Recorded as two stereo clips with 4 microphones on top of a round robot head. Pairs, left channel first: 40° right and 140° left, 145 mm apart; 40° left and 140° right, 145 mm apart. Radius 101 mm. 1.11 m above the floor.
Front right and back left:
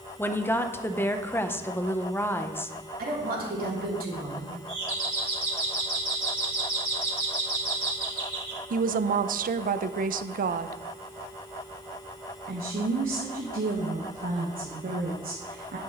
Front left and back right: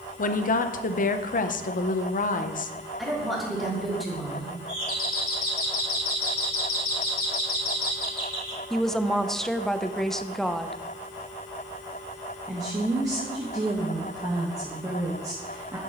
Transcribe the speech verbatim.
when he got to the bare crest of a little rise. I don't want to be done good too long. He was a monster by the grace of God. And she knew such a deal about plants and birds. Now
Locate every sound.
0.2 s a woman speaking: 35° left, 0.8 m
3.0 s a woman speaking: 130° left, 3 m
4.7 s a doorbell: 90° left, 4 m
8.7 s a woman speaking: 125° left, 0.6 m
12.5 s a woman speaking: 150° left, 1.3 m